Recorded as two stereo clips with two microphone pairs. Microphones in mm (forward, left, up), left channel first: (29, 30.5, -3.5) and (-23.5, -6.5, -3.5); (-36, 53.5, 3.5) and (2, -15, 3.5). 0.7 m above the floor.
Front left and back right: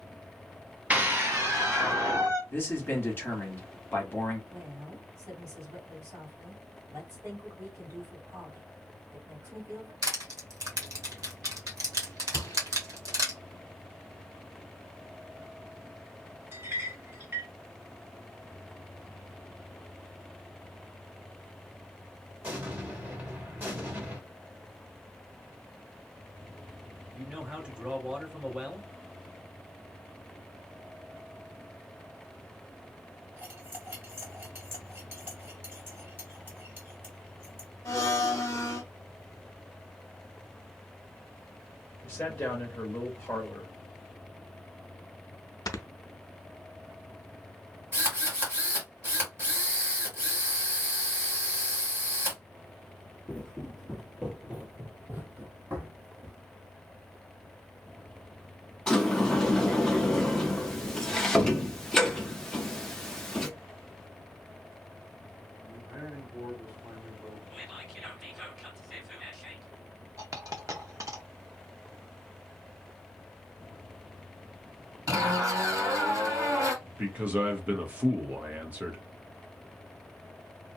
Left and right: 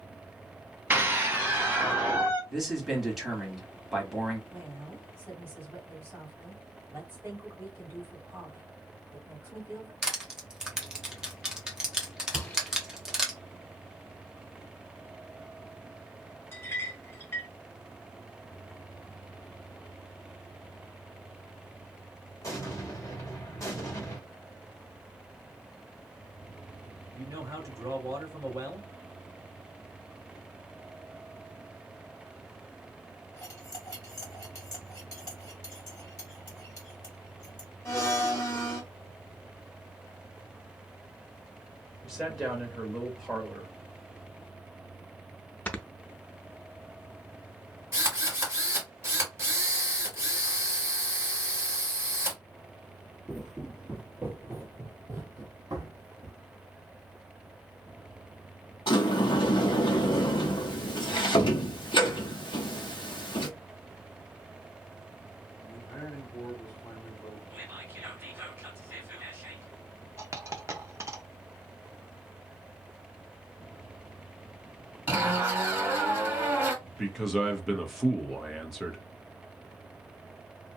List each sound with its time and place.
0.9 s a scream: 100° right, 0.8 m; by 2.4 s 125° right, 1.7 m
2.5 s a man speaking: 25° left, 1.2 m
4.5 s a woman speaking: 120° right, 2.0 m
10.0 s crushing: 145° right, 1.0 m
12.3 s a gunshot: 60° left, 0.9 m
16.5 s a clink: 170° left, 0.8 m
22.4 s an explosion: 160° left, 1.4 m
27.1 s a man speaking: 75° right, 0.8 m
33.4 s cutlery clinking: 165° left, 1.6 m
37.9 s a blender: 65° left, 0.7 m
42.0 s a man speaking: 30° left, 1.0 m
45.7 s snoring: 55° left, 0.5 m
47.9 s a drill: 105° right, 1.7 m
53.3 s footsteps: 50° left, 0.7 m; by 56.4 s 100° right, 1.6 m
58.9 s a sliding door: 115° left, 0.6 m
65.6 s a man speaking: 170° left, 1.6 m
67.5 s whispering: 55° right, 0.7 m
70.2 s a dropped coin: 115° right, 0.6 m
75.1 s a zipper: 125° right, 2 m
76.8 s a man speaking: 155° right, 0.6 m